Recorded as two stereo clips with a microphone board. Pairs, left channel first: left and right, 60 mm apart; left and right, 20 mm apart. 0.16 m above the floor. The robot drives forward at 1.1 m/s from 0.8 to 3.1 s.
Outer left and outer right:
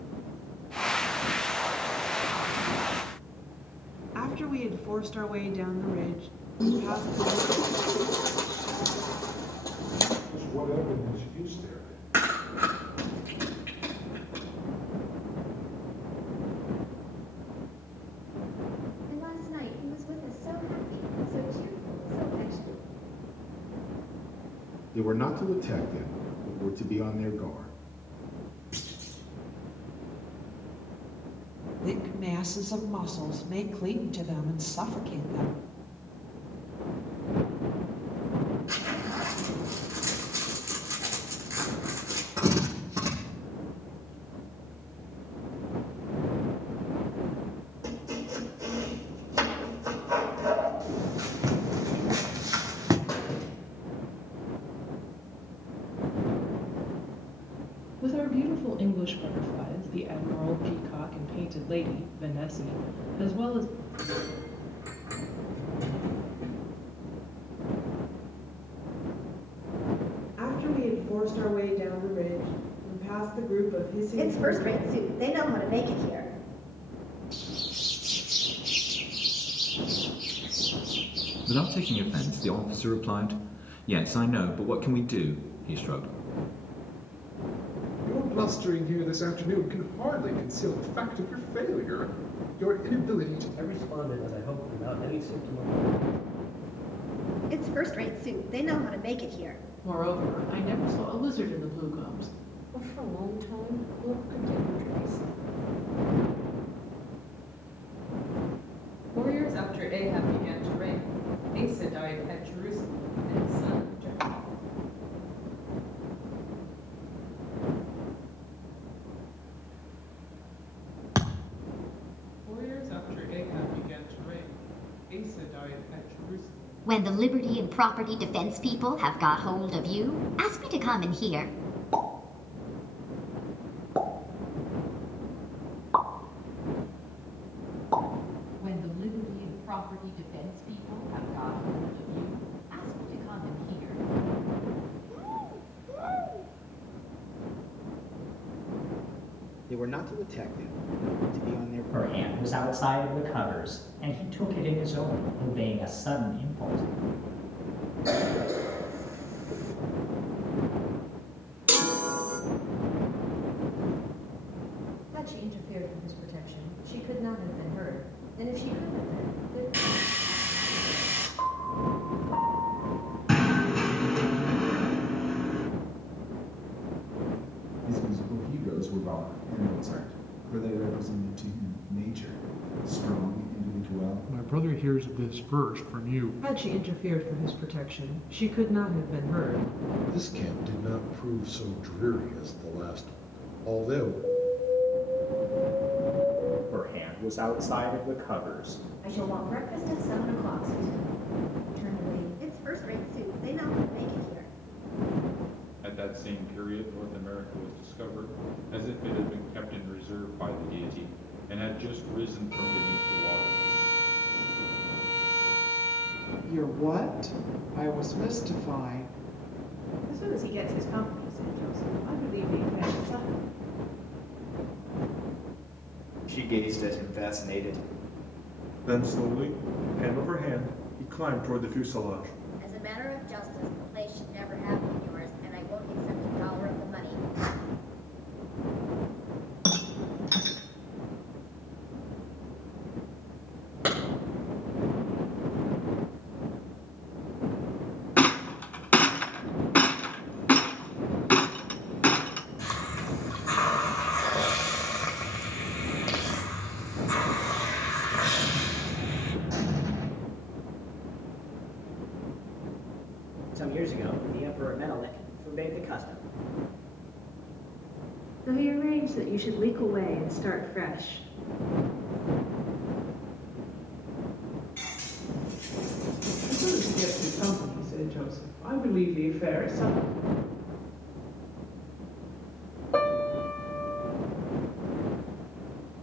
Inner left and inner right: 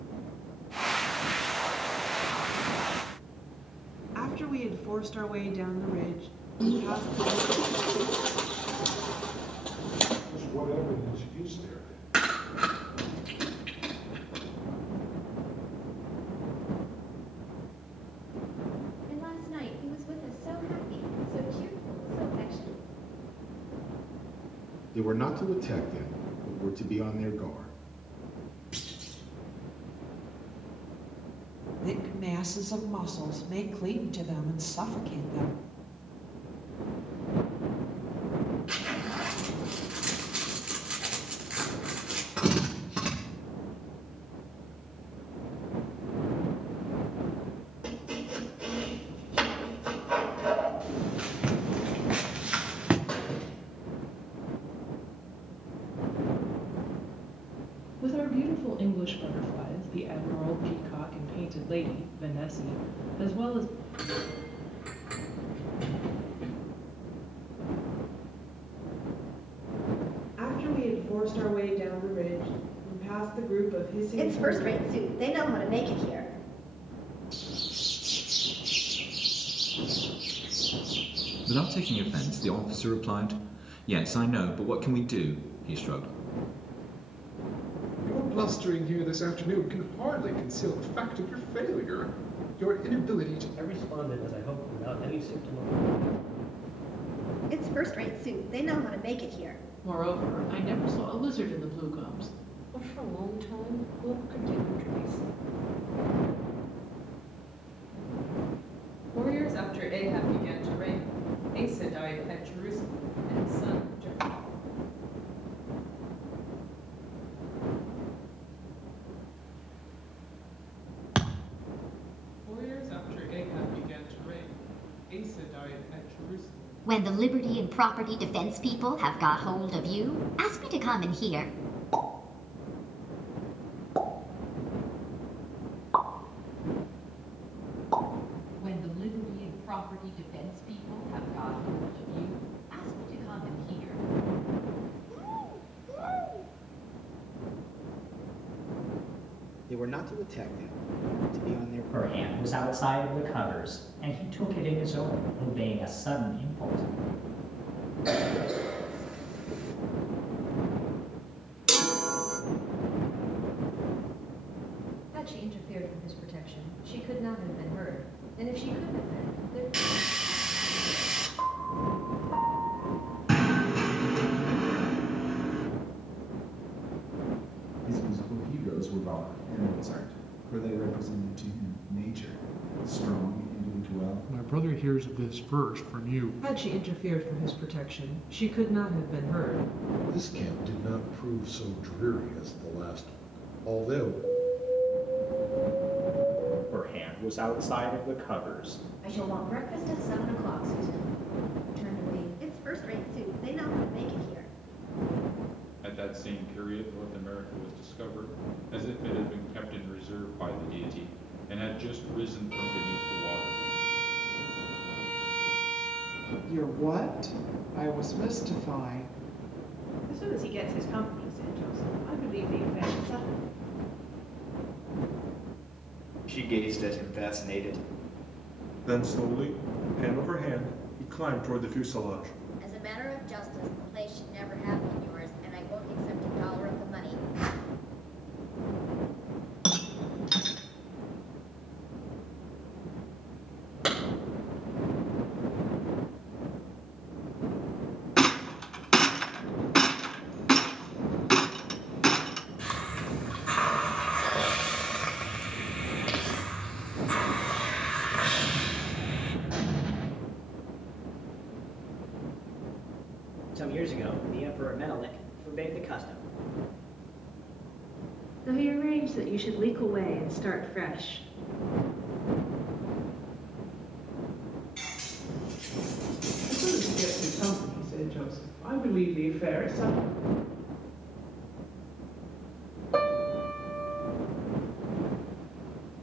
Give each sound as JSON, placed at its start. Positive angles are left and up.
{"t": 4.2, "sound": "a woman speaking", "side_deg": -15, "distance_m": 1.2}
{"t": 6.6, "sound": "a bird", "side_deg": 80, "distance_m": 1.2}
{"t": 10.3, "sound": "a man speaking", "side_deg": 30, "distance_m": 8.5}
{"t": 12.1, "sound": "chewing", "side_deg": -40, "distance_m": 6.5}
{"t": 19.1, "sound": "a woman speaking", "side_deg": -55, "distance_m": 5.5}
{"t": 24.9, "sound": "a man speaking", "side_deg": 35, "distance_m": 1.9}
{"t": 28.7, "sound": "a clunk", "side_deg": -50, "distance_m": 3.0}
{"t": 31.8, "sound": "a woman speaking", "side_deg": 15, "distance_m": 3.0}
{"t": 38.7, "sound": "a zipper", "side_deg": -60, "distance_m": 3.5}
{"t": 42.4, "sound": "a drill", "side_deg": -70, "distance_m": 6.5}
{"t": 47.8, "sound": "chopping", "side_deg": -80, "distance_m": 5.0}
{"t": 50.8, "sound": "footsteps", "side_deg": -75, "distance_m": 3.0}
{"t": 53.1, "sound": "a squeak", "side_deg": 70, "distance_m": 3.0}
{"t": 58.0, "sound": "a woman speaking", "side_deg": 5, "distance_m": 3.5}
{"t": 63.8, "sound": "a bell", "side_deg": -80, "distance_m": 4.5}
{"t": 70.4, "sound": "a woman speaking", "side_deg": 40, "distance_m": 4.0}
{"t": 74.2, "sound": "a woman speaking", "side_deg": -45, "distance_m": 6.0}
{"t": 77.3, "sound": "a bird", "side_deg": -5, "distance_m": 3.0}
{"t": 81.5, "sound": "a man speaking", "side_deg": 35, "distance_m": 1.3}
{"t": 88.1, "sound": "a man speaking", "side_deg": 40, "distance_m": 2.5}
{"t": 93.6, "sound": "a man speaking", "side_deg": 50, "distance_m": 4.5}
{"t": 97.5, "sound": "a woman speaking", "side_deg": 5, "distance_m": 3.0}
{"t": 99.8, "sound": "a woman speaking", "side_deg": 40, "distance_m": 4.0}
{"t": 102.7, "sound": "a woman speaking", "side_deg": -75, "distance_m": 5.5}
{"t": 109.2, "sound": "a woman speaking", "side_deg": -20, "distance_m": 8.5}
{"t": 114.2, "sound": "a camera shutter", "side_deg": 0, "distance_m": 2.5}
{"t": 121.2, "sound": "a thud", "side_deg": -65, "distance_m": 1.8}
{"t": 122.5, "sound": "a woman speaking", "side_deg": 25, "distance_m": 6.0}
{"t": 126.9, "sound": "a woman speaking", "side_deg": -10, "distance_m": 1.0}
{"t": 131.9, "sound": "a pop", "side_deg": -25, "distance_m": 1.2}
{"t": 138.6, "sound": "a woman speaking", "side_deg": -30, "distance_m": 8.5}
{"t": 145.1, "sound": "a bird", "side_deg": -25, "distance_m": 0.6}
{"t": 149.7, "sound": "a man speaking", "side_deg": 15, "distance_m": 3.0}
{"t": 151.9, "sound": "a man speaking", "side_deg": 10, "distance_m": 7.0}
{"t": 158.1, "sound": "a cough", "side_deg": -60, "distance_m": 3.0}
{"t": 161.7, "sound": "a chime", "side_deg": -35, "distance_m": 1.7}
{"t": 165.1, "sound": "a woman speaking", "side_deg": -60, "distance_m": 6.5}
{"t": 169.7, "sound": "sawing", "side_deg": -35, "distance_m": 1.2}
{"t": 171.4, "sound": "a piano", "side_deg": 80, "distance_m": 2.5}
{"t": 173.3, "sound": "knocking", "side_deg": 5, "distance_m": 1.0}
{"t": 177.8, "sound": "a man speaking", "side_deg": -10, "distance_m": 8.5}
{"t": 184.3, "sound": "a man speaking", "side_deg": -25, "distance_m": 1.1}
{"t": 186.4, "sound": "a woman speaking", "side_deg": -25, "distance_m": 1.4}
{"t": 190.1, "sound": "a man speaking", "side_deg": -5, "distance_m": 3.0}
{"t": 194.2, "sound": "an alarm", "side_deg": 15, "distance_m": 7.5}
{"t": 196.7, "sound": "a man speaking", "side_deg": -70, "distance_m": 3.0}
{"t": 199.0, "sound": "a woman speaking", "side_deg": 40, "distance_m": 8.0}
{"t": 202.4, "sound": "a woman speaking", "side_deg": -50, "distance_m": 2.5}
{"t": 205.8, "sound": "a man speaking", "side_deg": -30, "distance_m": 3.0}
{"t": 212.5, "sound": "a violin", "side_deg": 70, "distance_m": 3.0}
{"t": 216.5, "sound": "a woman speaking", "side_deg": 15, "distance_m": 3.0}
{"t": 220.1, "sound": "a woman speaking", "side_deg": -60, "distance_m": 3.0}
{"t": 222.8, "sound": "a crack", "side_deg": -20, "distance_m": 5.0}
{"t": 226.3, "sound": "a man speaking", "side_deg": 60, "distance_m": 3.0}
{"t": 228.9, "sound": "a man speaking", "side_deg": -30, "distance_m": 2.5}
{"t": 232.6, "sound": "a woman speaking", "side_deg": -35, "distance_m": 2.5}
{"t": 237.3, "sound": "a whoosh", "side_deg": -70, "distance_m": 2.0}
{"t": 239.7, "sound": "a rattle", "side_deg": -45, "distance_m": 1.4}
{"t": 243.8, "sound": "a clap", "side_deg": -30, "distance_m": 7.0}
{"t": 248.2, "sound": "a rattle", "side_deg": 30, "distance_m": 0.5}
{"t": 252.6, "sound": "a hiss", "side_deg": 75, "distance_m": 2.0}
{"t": 258.3, "sound": "an explosion", "side_deg": -80, "distance_m": 5.5}
{"t": 263.6, "sound": "a man speaking", "side_deg": -55, "distance_m": 3.5}
{"t": 268.5, "sound": "a woman speaking", "side_deg": 55, "distance_m": 2.5}
{"t": 274.8, "sound": "cutlery clinking", "side_deg": 35, "distance_m": 7.5}
{"t": 276.5, "sound": "a woman speaking", "side_deg": 10, "distance_m": 6.0}
{"t": 282.9, "sound": "a piano", "side_deg": 30, "distance_m": 1.9}